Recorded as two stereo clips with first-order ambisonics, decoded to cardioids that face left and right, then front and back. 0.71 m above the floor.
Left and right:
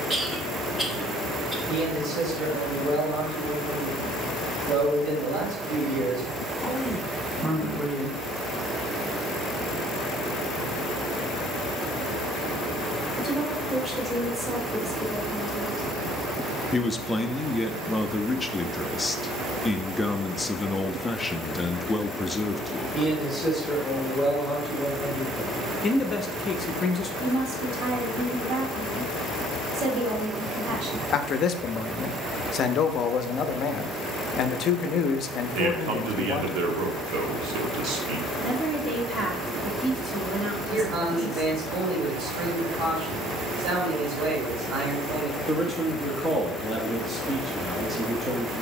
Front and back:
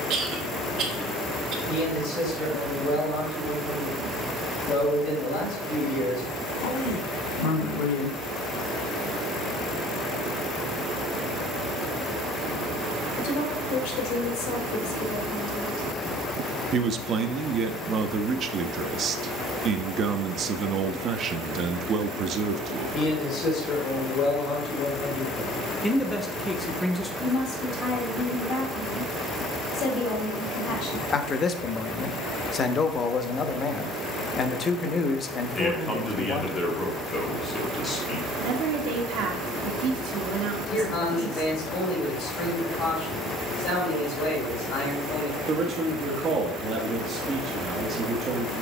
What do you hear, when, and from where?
0.1 s a cough: 160° right, 1.4 m
1.7 s a man speaking: 45° right, 4 m
6.6 s a woman speaking: 5° left, 1.7 m
13.2 s a woman speaking: 15° right, 2 m
16.7 s a man speaking: 165° left, 0.5 m
22.9 s a man speaking: straight ahead, 1.2 m
25.8 s a man speaking: 75° left, 0.7 m
27.2 s a woman speaking: 50° right, 2 m
31.1 s a man speaking: 55° left, 0.6 m
35.5 s a man speaking: 70° right, 1.7 m
38.4 s a woman speaking: 160° right, 1.6 m
40.7 s a man speaking: 55° right, 3 m
45.5 s a man speaking: 150° right, 0.9 m